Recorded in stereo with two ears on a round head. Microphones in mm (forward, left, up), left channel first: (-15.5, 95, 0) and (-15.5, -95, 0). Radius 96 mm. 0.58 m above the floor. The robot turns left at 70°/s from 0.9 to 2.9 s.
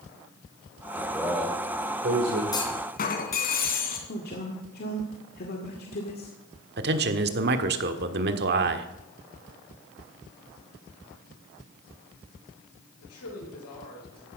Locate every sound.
0.9 s a man speaking: 20° left (ahead or behind), 2.5 m; by 2.4 s 60° right (ahead or behind), 2.5 m
2.5 s a clunk: 20° left (ahead or behind), 2.5 m; by 4.0 s 45° left (ahead or behind), 2.5 m
4.1 s a man speaking: 45° left (ahead or behind), 1.9 m
6.8 s a man speaking: 55° right (ahead or behind), 1.4 m
13.0 s a man speaking: 85° left, 8.5 m